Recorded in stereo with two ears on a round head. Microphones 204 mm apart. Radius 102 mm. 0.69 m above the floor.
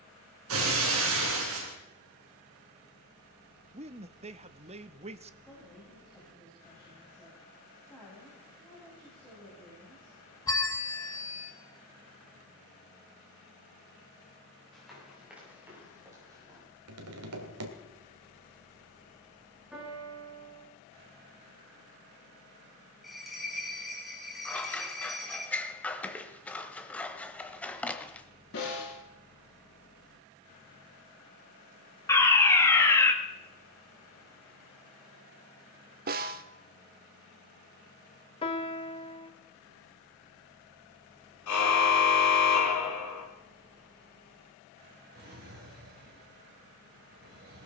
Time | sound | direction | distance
0.5 | breaking glass | 65° right (ahead or behind) | 4.5 m
3.7 | a man speaking | 30° right (ahead or behind) | 0.7 m
5.4 | a woman speaking | 5° left (ahead or behind) | 5.5 m
10.5 | a bell | 15° left (ahead or behind) | 2.5 m
14.7 | running footsteps | centre (ahead or behind) | 7.5 m
16.9 | tapping | 70° right (ahead or behind) | 2.5 m
19.7 | a piano | 5° right (ahead or behind) | 6 m
23.0 | a bell | centre (ahead or behind) | 5 m
24.4 | scissors | 5° left (ahead or behind) | 1.2 m
28.5 | a snare drum | 55° left (ahead or behind) | 8 m
32.1 | a fire alarm | 10° left (ahead or behind) | 1.7 m
36.1 | a snare drum | 40° right (ahead or behind) | 1.0 m
38.4 | a piano | 25° left (ahead or behind) | 1.0 m
41.5 | a car horn | 85° left | 3.5 m
45.1 | a drawer | 45° right (ahead or behind) | 4 m